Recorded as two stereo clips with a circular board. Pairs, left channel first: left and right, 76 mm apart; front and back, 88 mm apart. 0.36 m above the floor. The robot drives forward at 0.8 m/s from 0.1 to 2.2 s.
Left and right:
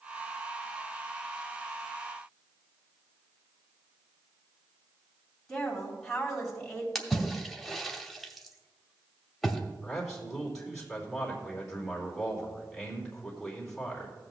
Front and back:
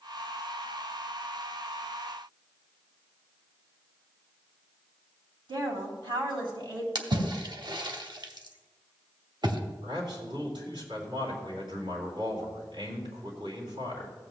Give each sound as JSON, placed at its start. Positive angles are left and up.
{"t": 5.5, "sound": "a woman speaking", "azimuth_deg": 175, "distance_m": 2.5}
{"t": 7.0, "sound": "a splash", "azimuth_deg": 180, "distance_m": 0.8}
{"t": 9.8, "sound": "a man speaking", "azimuth_deg": 180, "distance_m": 3.5}